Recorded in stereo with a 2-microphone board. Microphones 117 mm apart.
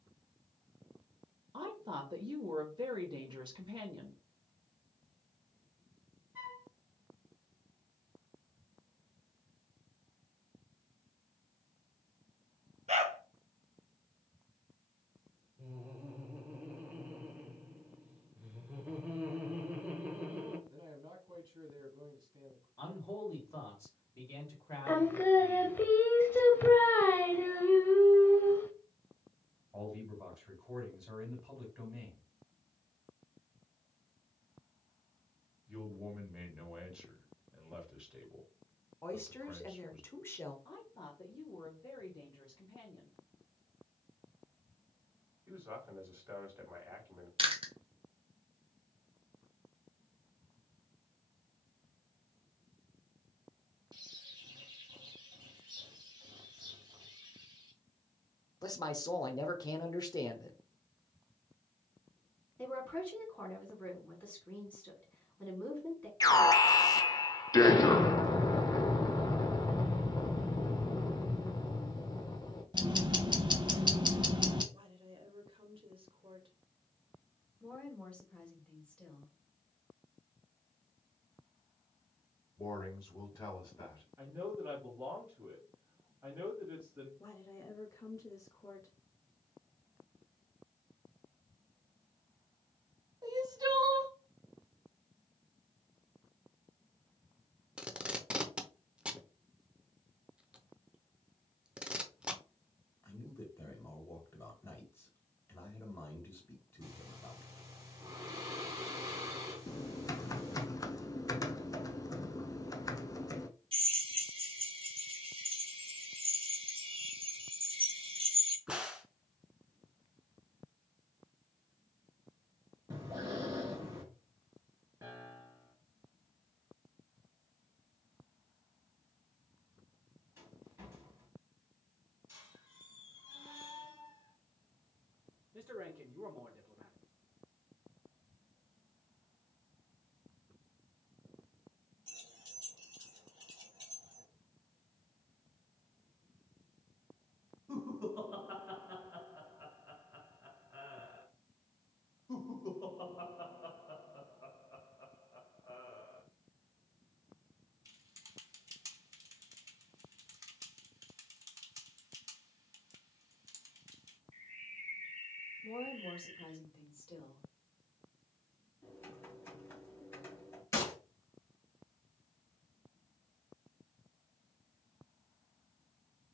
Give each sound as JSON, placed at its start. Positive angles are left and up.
{"t": 1.5, "sound": "a woman speaking", "side_deg": -45, "distance_m": 1.2}
{"t": 6.3, "sound": "a flute", "side_deg": -15, "distance_m": 3.0}
{"t": 12.9, "sound": "a dog barking", "side_deg": -70, "distance_m": 0.9}
{"t": 15.6, "sound": "laughter", "side_deg": -15, "distance_m": 1.2}
{"t": 20.7, "sound": "a man speaking", "side_deg": -40, "distance_m": 2.5}
{"t": 22.8, "sound": "a man speaking", "side_deg": 30, "distance_m": 2.0}
{"t": 24.9, "sound": "singing", "side_deg": 20, "distance_m": 0.6}
{"t": 29.7, "sound": "a man speaking", "side_deg": -10, "distance_m": 3.0}
{"t": 35.7, "sound": "a man speaking", "side_deg": -10, "distance_m": 1.9}
{"t": 39.0, "sound": "a woman speaking", "side_deg": 20, "distance_m": 1.0}
{"t": 40.6, "sound": "a woman speaking", "side_deg": 40, "distance_m": 1.3}
{"t": 45.5, "sound": "a man speaking", "side_deg": -20, "distance_m": 2.5}
{"t": 47.4, "sound": "chewing", "side_deg": -50, "distance_m": 0.9}
{"t": 53.9, "sound": "a bird", "side_deg": -40, "distance_m": 1.4}
{"t": 58.6, "sound": "a man speaking", "side_deg": 35, "distance_m": 0.9}
{"t": 62.6, "sound": "a woman speaking", "side_deg": 15, "distance_m": 3.0}
{"t": 66.2, "sound": "an alarm", "side_deg": 30, "distance_m": 0.6}
{"t": 67.5, "sound": "an explosion", "side_deg": 35, "distance_m": 1.1}
{"t": 72.7, "sound": "ticking", "side_deg": -40, "distance_m": 0.8}
{"t": 74.7, "sound": "a woman speaking", "side_deg": -50, "distance_m": 1.3}
{"t": 77.6, "sound": "a woman speaking", "side_deg": 10, "distance_m": 1.9}
{"t": 82.6, "sound": "a man speaking", "side_deg": 30, "distance_m": 2.0}
{"t": 84.2, "sound": "a man speaking", "side_deg": -20, "distance_m": 2.5}
{"t": 87.2, "sound": "a woman speaking", "side_deg": 25, "distance_m": 0.9}
{"t": 93.2, "sound": "crying", "side_deg": -35, "distance_m": 0.8}
{"t": 97.8, "sound": "tape being pulled", "side_deg": -10, "distance_m": 0.7}
{"t": 103.0, "sound": "a man speaking", "side_deg": 20, "distance_m": 2.5}
{"t": 106.8, "sound": "breathing", "side_deg": -30, "distance_m": 1.7}
{"t": 109.7, "sound": "typing on a keyboard", "side_deg": 30, "distance_m": 0.8}
{"t": 113.7, "sound": "a drill", "side_deg": -50, "distance_m": 0.9}
{"t": 118.7, "sound": "a crack", "side_deg": -10, "distance_m": 1.0}
{"t": 122.9, "sound": "breathing", "side_deg": -30, "distance_m": 3.0}
{"t": 125.0, "sound": "a piano", "side_deg": -25, "distance_m": 3.0}
{"t": 130.4, "sound": "a rattle", "side_deg": -25, "distance_m": 3.0}
{"t": 132.3, "sound": "a squeak", "side_deg": -20, "distance_m": 3.0}
{"t": 135.5, "sound": "a man speaking", "side_deg": -15, "distance_m": 1.2}
{"t": 142.1, "sound": "keys jangling", "side_deg": -40, "distance_m": 1.6}
{"t": 147.7, "sound": "laughter", "side_deg": -20, "distance_m": 3.0}
{"t": 152.3, "sound": "laughter", "side_deg": 35, "distance_m": 1.7}
{"t": 157.8, "sound": "typing on a keyboard", "side_deg": -30, "distance_m": 1.1}
{"t": 164.3, "sound": "a bird", "side_deg": -70, "distance_m": 1.0}
{"t": 165.6, "sound": "a woman speaking", "side_deg": 50, "distance_m": 1.8}
{"t": 168.8, "sound": "typing on a keyboard", "side_deg": 20, "distance_m": 2.5}
{"t": 170.7, "sound": "a gunshot", "side_deg": 25, "distance_m": 3.0}